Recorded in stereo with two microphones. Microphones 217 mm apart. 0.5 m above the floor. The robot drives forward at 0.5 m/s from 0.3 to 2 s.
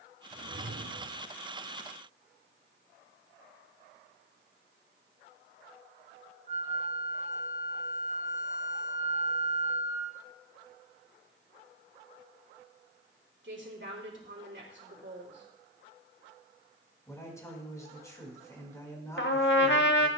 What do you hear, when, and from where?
0.3 s a whoosh: 60° right (ahead or behind), 1.2 m; by 1.3 s 75° right (ahead or behind), 1.1 m
6.5 s a flute: 35° right (ahead or behind), 0.9 m
13.4 s a woman speaking: 65° right (ahead or behind), 3.5 m
17.1 s a man speaking: 15° left (ahead or behind), 3.5 m
19.2 s a trumpet: 65° left (ahead or behind), 0.9 m